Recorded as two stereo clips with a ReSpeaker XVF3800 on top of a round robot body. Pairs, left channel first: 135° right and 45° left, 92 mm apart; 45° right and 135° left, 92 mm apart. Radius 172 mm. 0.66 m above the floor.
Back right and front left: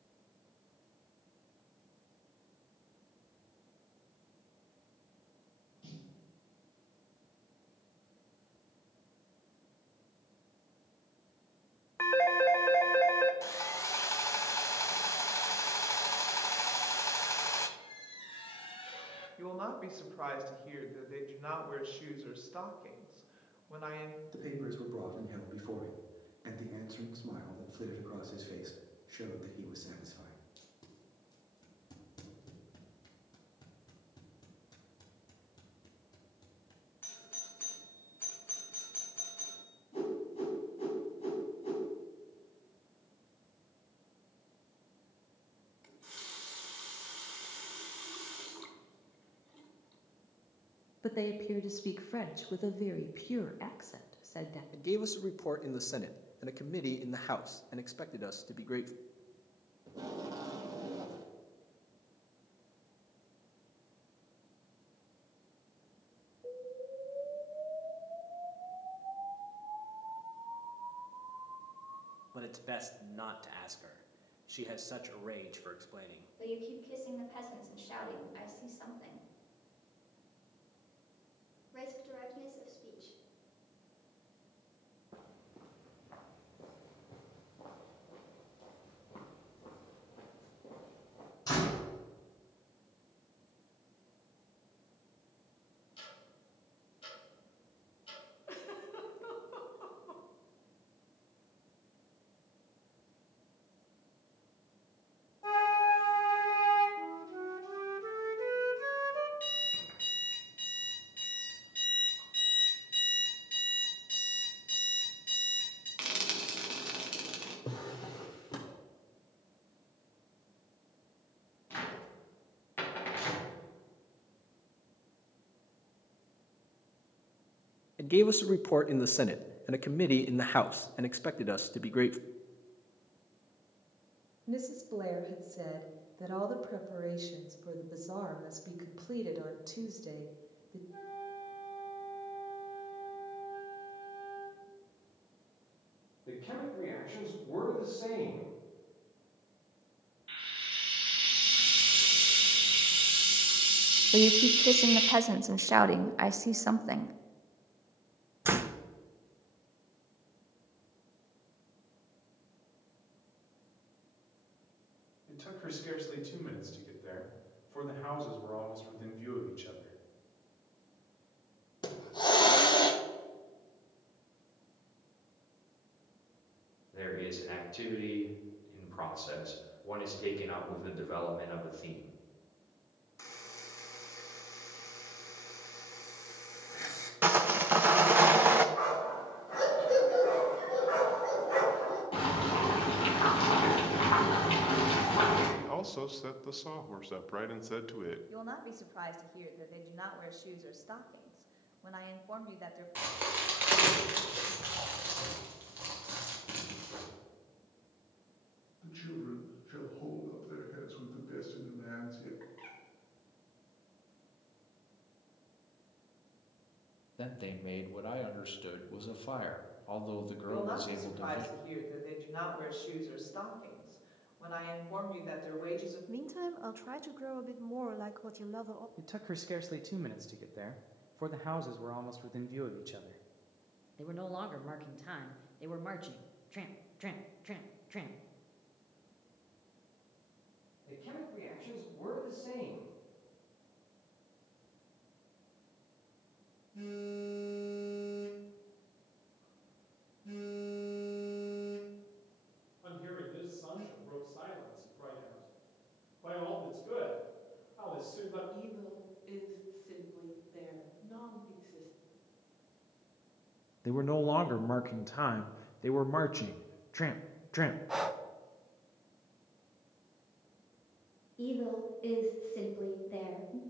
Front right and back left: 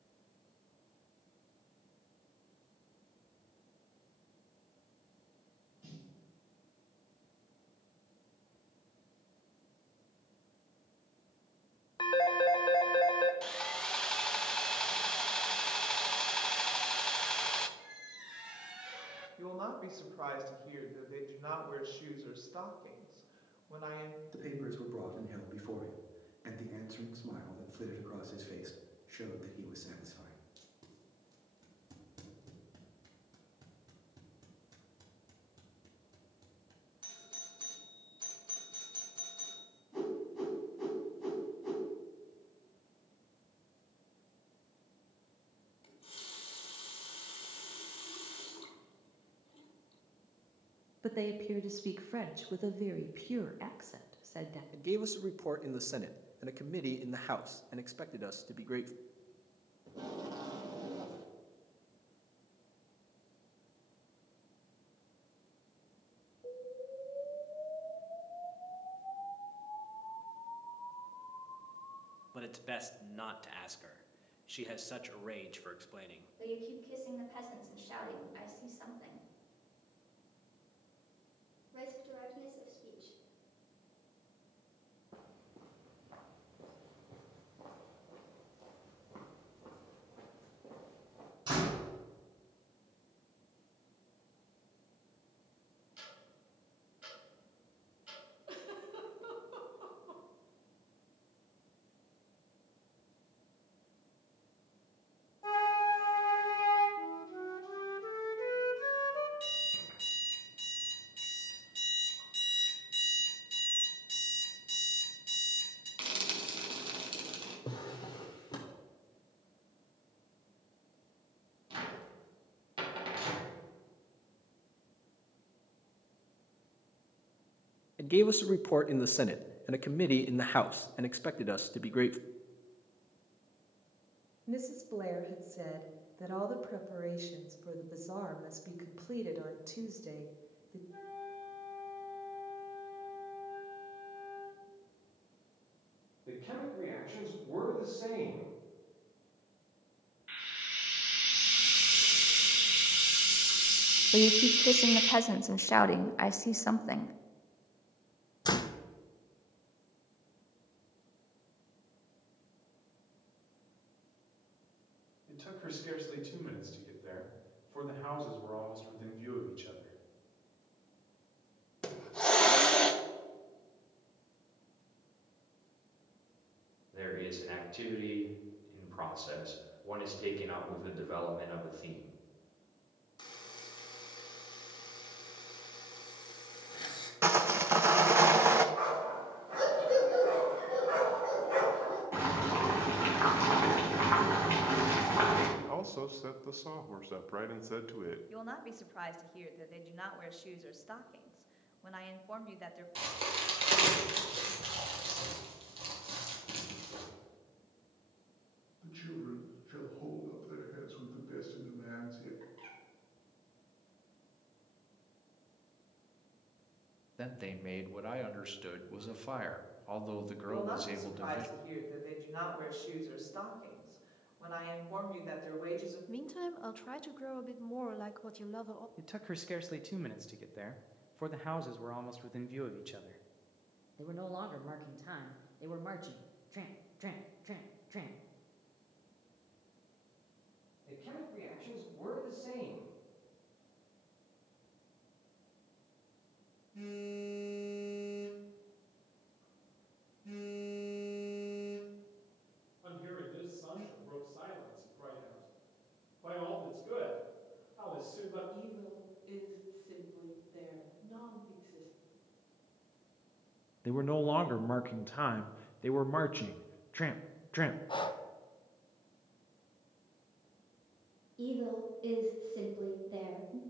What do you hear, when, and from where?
5.8 s a snare drum: 165° right, 3.5 m
12.0 s a phone ringing: 75° right, 0.9 m
13.4 s sawing: 120° right, 0.9 m
17.8 s a squeak: 145° right, 1.1 m
19.4 s a woman speaking: 120° left, 1.5 m
24.3 s a man speaking: 80° left, 2 m
30.6 s tape being pulled: straight behind, 1.5 m
37.0 s a doorbell: 160° left, 2.5 m
39.9 s a whoosh: 140° right, 2.5 m
45.8 s a running tap: 55° right, 1.7 m
51.0 s a woman speaking: straight behind, 0.6 m
54.7 s a man speaking: 175° right, 0.6 m
59.9 s tape being pulled: 90° left, 1.2 m
66.4 s an explosion: 10° right, 1.4 m
72.3 s a man speaking: 45° left, 0.9 m
76.4 s a woman speaking: straight behind, 4 m
81.7 s a woman speaking: 135° left, 2.5 m
85.1 s footsteps: 95° left, 0.8 m; by 91.3 s 170° right, 4 m
91.5 s a door slam: 175° left, 3 m
96.0 s ticking: 155° right, 4 m
98.5 s a giggle: 160° left, 1.4 m
105.4 s a flute: 95° right, 1.6 m
107.0 s a flute: 5° right, 1.0 m
109.4 s an alarm clock: 150° left, 2.5 m
116.0 s frying: 125° left, 1.7 m
117.7 s a drawer: 90° right, 0.6 m
121.7 s a cupboard door: 160° left, 2.5 m
128.0 s a man speaking: 90° right, 0.5 m
134.5 s a woman speaking: 80° left, 1.4 m
140.9 s a flute: 170° right, 3.5 m
146.3 s a man speaking: straight behind, 2.5 m
150.3 s frying: 65° left, 2 m
154.1 s a woman speaking: 5° left, 0.6 m
158.4 s a door slam: 15° right, 0.6 m
165.3 s a man speaking: 165° left, 4 m
171.8 s a hiss: 125° right, 1.1 m
176.9 s a man speaking: 175° left, 3 m
183.2 s a buzzer: 80° right, 1.4 m
187.2 s sawing: 95° left, 1.0 m
188.8 s a dog barking: 170° left, 3.5 m
192.1 s boiling: 160° right, 1.8 m
195.6 s a man speaking: 135° left, 0.8 m
198.3 s a woman speaking: 50° left, 1.1 m
202.9 s a crack: 115° left, 1.6 m
208.8 s a man speaking: 170° left, 4 m
212.4 s a bird: 155° left, 1.9 m
217.2 s a man speaking: 140° right, 1.0 m
220.5 s a woman speaking: 175° right, 3 m
226.1 s a woman speaking: 20° left, 0.7 m
229.0 s a man speaking: 55° left, 0.7 m
234.0 s a man speaking: 125° left, 0.9 m
240.9 s a man speaking: 155° right, 4 m
246.7 s a phone buzzing: 165° right, 4.5 m
252.8 s a man speaking: 175° left, 3.5 m
258.5 s a woman speaking: 145° left, 2.5 m
263.9 s a man speaking: 100° right, 0.5 m
267.9 s breathing: 40° right, 0.7 m
271.4 s a woman speaking: 160° left, 1.7 m